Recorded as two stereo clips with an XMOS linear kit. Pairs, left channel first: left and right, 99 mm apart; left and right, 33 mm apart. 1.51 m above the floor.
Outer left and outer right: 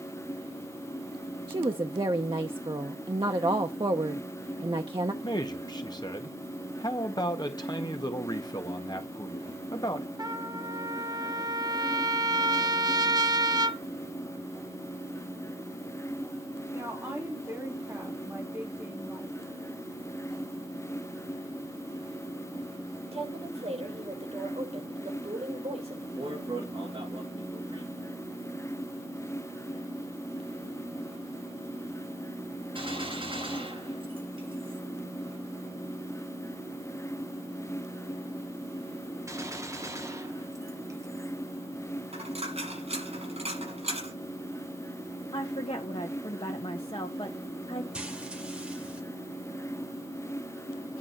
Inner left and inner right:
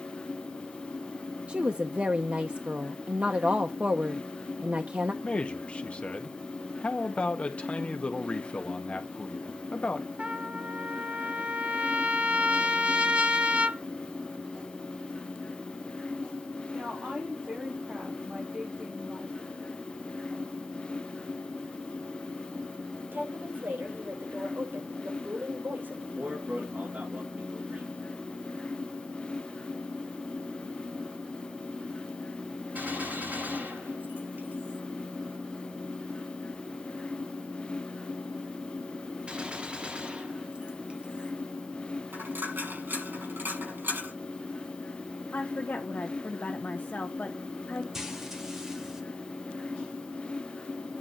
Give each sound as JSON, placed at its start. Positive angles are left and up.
{"t": 1.5, "sound": "a woman speaking", "side_deg": -50, "distance_m": 0.8}
{"t": 5.2, "sound": "a man speaking", "side_deg": 40, "distance_m": 1.7}
{"t": 10.2, "sound": "a trumpet", "side_deg": -40, "distance_m": 1.2}
{"t": 16.7, "sound": "a woman speaking", "side_deg": -25, "distance_m": 3.0}
{"t": 23.1, "sound": "a woman speaking", "side_deg": -75, "distance_m": 7.5}
{"t": 26.1, "sound": "a man speaking", "side_deg": -60, "distance_m": 3.0}
{"t": 32.8, "sound": "a gunshot", "side_deg": -55, "distance_m": 7.5}
{"t": 39.3, "sound": "a gunshot", "side_deg": -30, "distance_m": 1.6}
{"t": 42.1, "sound": "a dropped coin", "side_deg": -80, "distance_m": 7.0}
{"t": 45.3, "sound": "a woman speaking", "side_deg": 55, "distance_m": 1.4}
{"t": 47.9, "sound": "frying", "side_deg": -10, "distance_m": 2.5}